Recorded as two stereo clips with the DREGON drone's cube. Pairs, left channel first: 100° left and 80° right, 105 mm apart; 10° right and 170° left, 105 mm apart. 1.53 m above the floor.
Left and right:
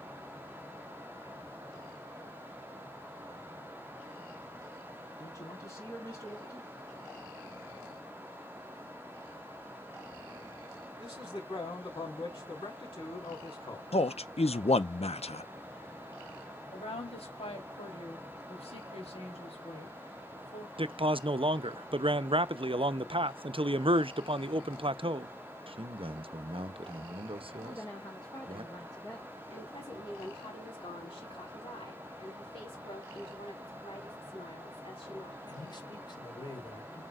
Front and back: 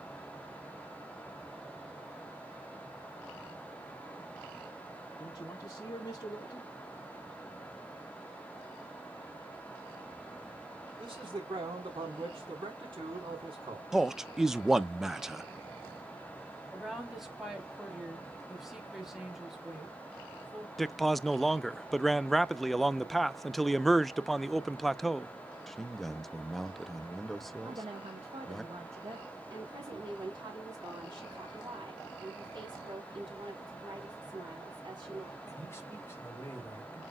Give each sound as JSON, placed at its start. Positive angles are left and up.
{"t": 5.2, "sound": "a man speaking", "azimuth_deg": 50, "distance_m": 3.5}
{"t": 11.0, "sound": "a man speaking", "azimuth_deg": 130, "distance_m": 4.5}
{"t": 13.9, "sound": "a man speaking", "azimuth_deg": 85, "distance_m": 0.6}
{"t": 16.7, "sound": "a woman speaking", "azimuth_deg": 85, "distance_m": 3.5}
{"t": 20.8, "sound": "a man speaking", "azimuth_deg": -100, "distance_m": 0.5}
{"t": 25.7, "sound": "a man speaking", "azimuth_deg": -100, "distance_m": 0.8}
{"t": 27.6, "sound": "a woman speaking", "azimuth_deg": 150, "distance_m": 2.0}
{"t": 29.5, "sound": "a woman speaking", "azimuth_deg": 125, "distance_m": 4.5}
{"t": 35.5, "sound": "a man speaking", "azimuth_deg": 55, "distance_m": 3.5}